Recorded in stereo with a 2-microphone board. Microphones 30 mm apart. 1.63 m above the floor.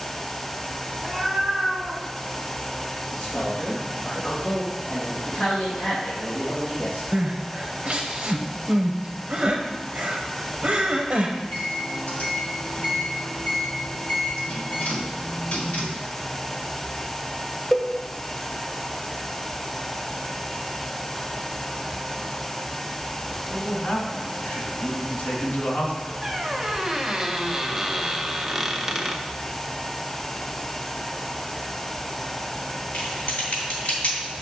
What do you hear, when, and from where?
0.9 s a cat meowing: 15° right (ahead or behind), 3 m
3.1 s a man speaking: 30° left (ahead or behind), 2.5 m
7.1 s crying: 45° right (ahead or behind), 1.0 m
11.4 s a microwave: 65° left (ahead or behind), 1.6 m
17.7 s a cowbell: 25° left (ahead or behind), 1.2 m
23.5 s a man speaking: 80° left, 2.5 m
26.2 s a squeak: 15° right (ahead or behind), 0.7 m
32.9 s typing on a keyboard: 60° left (ahead or behind), 2.5 m